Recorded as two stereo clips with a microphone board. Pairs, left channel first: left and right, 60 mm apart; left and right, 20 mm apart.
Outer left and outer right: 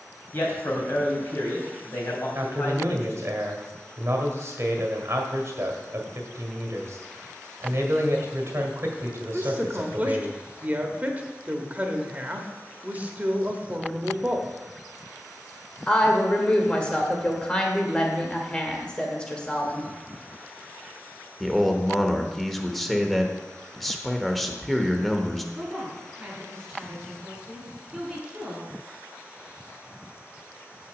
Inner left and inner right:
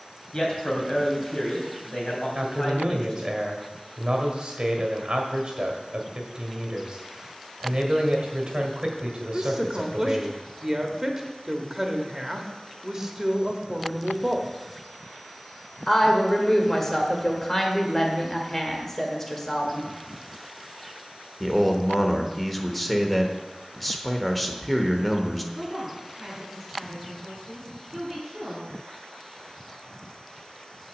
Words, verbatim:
Yet from an early period they had occupied... After renewing its air, the Nautilus stayed at an average depth of fifteen meters, enabling it to return quickly to the this surface of the wave. The outfit that would cut it in half was still a formidable bulk. I will remove myself if you'll kindly lend me a hand, said Mister Solomon. The old monarchies would say that, despite our superior numbers... Go back, cried the Miss Chinese resources. You'll be killed.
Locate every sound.
0.3 s a man speaking: 45° left (ahead or behind), 3 m
2.4 s a man speaking: 50° right (ahead or behind), 1.8 m
9.3 s a woman speaking: 25° right (ahead or behind), 1.1 m
15.9 s a woman speaking: 20° left (ahead or behind), 1.7 m
21.4 s a man speaking: 5° left (ahead or behind), 0.9 m
25.5 s a woman speaking: 10° right (ahead or behind), 4 m